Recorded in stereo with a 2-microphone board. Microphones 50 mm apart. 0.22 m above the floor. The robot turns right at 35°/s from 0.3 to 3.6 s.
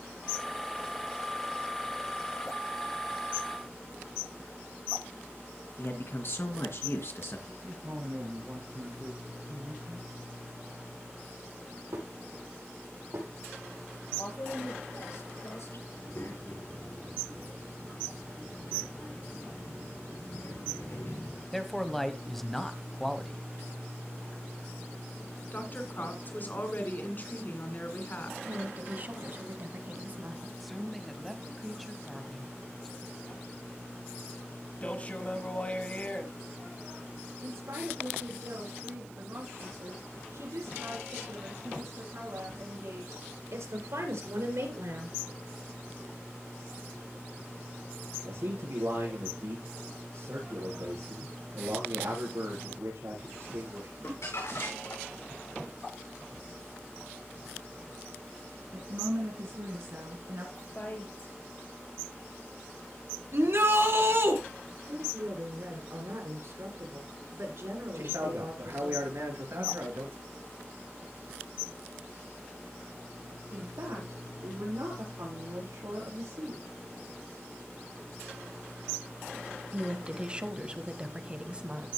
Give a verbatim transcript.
He had become so much use to something. Therefore, light is not quality. Doctor Cox was already entreating on their behalf. Soon they had left the creature farming. Don't you remember why you're here? In spite of Missus Bill's brief remonstrances, she discharged the order to Mister Carla and engaged. It's the finest one in Maitland. I seem to be lying in a deep, circular basin, along the outer verge of which I could distinguish. At the moment of his doing so, enough to fight. No! These really are not indestructible, but generally they offer. How we are to manage without her, I don't. In fact, we were not upon the shore of the sea. He lifted his shoulders with a deprecating smile.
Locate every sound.
5.8 s a man speaking: 55° left (ahead or behind), 2 m
7.5 s a man speaking: 40° right (ahead or behind), 1.9 m
11.9 s dishes clattering: 80° right, 4.5 m
14.2 s a woman speaking: 75° left (ahead or behind), 4.5 m
15.9 s a child speaking: 55° left (ahead or behind), 2.5 m
21.5 s a man speaking: 5° left (ahead or behind), 1.0 m
25.5 s a woman speaking: 40° left (ahead or behind), 2.5 m
28.4 s a woman speaking: 40° right (ahead or behind), 1.6 m
30.6 s a woman speaking: centre (ahead or behind), 1.2 m
34.8 s a man speaking: 30° left (ahead or behind), 1.7 m
37.4 s a woman speaking: 75° right (ahead or behind), 5 m
43.5 s a woman speaking: 70° right (ahead or behind), 3.5 m
48.2 s a man speaking: 65° right (ahead or behind), 5 m
54.0 s crumpling: 80° left, 6.5 m
58.7 s a woman speaking: 55° right (ahead or behind), 3 m
60.5 s a woman speaking: 40° left (ahead or behind), 4 m
63.3 s a shout: 60° right (ahead or behind), 2.5 m
64.9 s a woman speaking: 55° right (ahead or behind), 2.5 m
68.0 s a man speaking: 65° right (ahead or behind), 4.5 m
73.5 s a woman speaking: 80° right, 5.5 m
79.7 s a woman speaking: 20° right (ahead or behind), 1.0 m